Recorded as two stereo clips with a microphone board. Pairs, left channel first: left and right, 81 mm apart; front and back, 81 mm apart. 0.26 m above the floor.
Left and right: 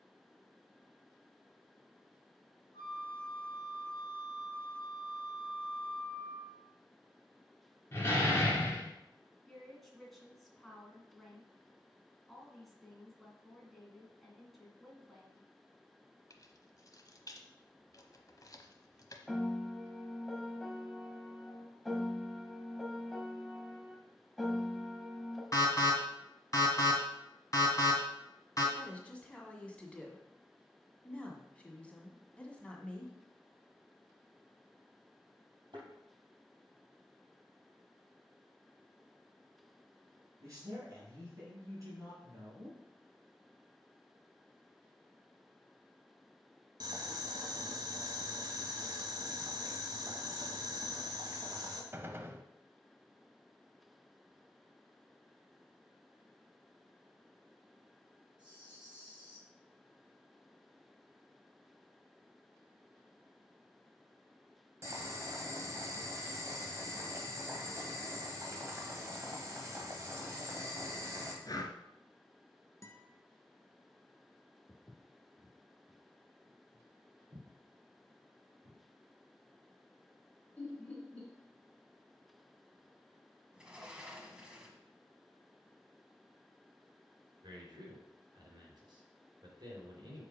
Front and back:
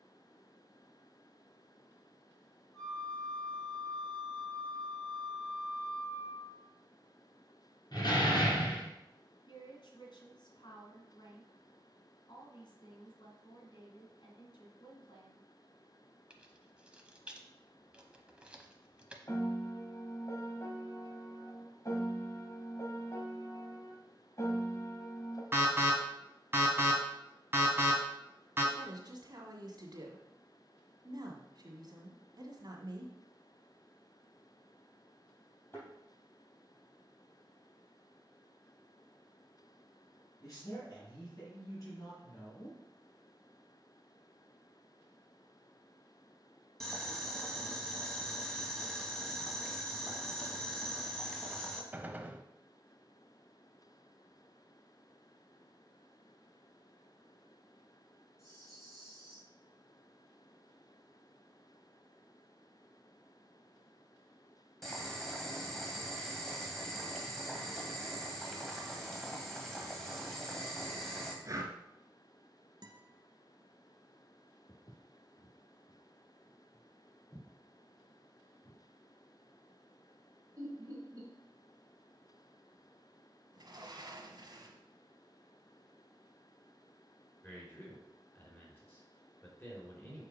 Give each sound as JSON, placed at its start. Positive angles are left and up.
{"t": 2.7, "sound": "a flute", "azimuth_deg": 85, "distance_m": 3.0}
{"t": 7.9, "sound": "a door slam", "azimuth_deg": 30, "distance_m": 3.0}
{"t": 9.5, "sound": "a woman speaking", "azimuth_deg": 0, "distance_m": 2.0}
{"t": 16.3, "sound": "keys jangling", "azimuth_deg": 105, "distance_m": 0.9}
{"t": 19.3, "sound": "a piano", "azimuth_deg": 5, "distance_m": 1.2}
{"t": 25.5, "sound": "an alarm", "azimuth_deg": 120, "distance_m": 2.0}
{"t": 28.8, "sound": "a woman speaking", "azimuth_deg": 165, "distance_m": 1.7}
{"t": 35.7, "sound": "a thud", "azimuth_deg": -60, "distance_m": 3.5}
{"t": 40.4, "sound": "a man speaking", "azimuth_deg": -40, "distance_m": 4.0}
{"t": 46.8, "sound": "boiling", "azimuth_deg": -85, "distance_m": 1.6}
{"t": 51.9, "sound": "a gunshot", "azimuth_deg": -125, "distance_m": 0.6}
{"t": 58.4, "sound": "a rattle", "azimuth_deg": -55, "distance_m": 2.5}
{"t": 64.8, "sound": "boiling", "azimuth_deg": -85, "distance_m": 1.5}
{"t": 71.5, "sound": "breathing", "azimuth_deg": 130, "distance_m": 1.0}
{"t": 72.8, "sound": "a guitar", "azimuth_deg": 145, "distance_m": 1.0}
{"t": 74.7, "sound": "footsteps", "azimuth_deg": 15, "distance_m": 1.7}
{"t": 80.6, "sound": "laughter", "azimuth_deg": 160, "distance_m": 2.0}
{"t": 83.5, "sound": "a sliding door", "azimuth_deg": -165, "distance_m": 1.1}
{"t": 87.4, "sound": "a man speaking", "azimuth_deg": -60, "distance_m": 3.0}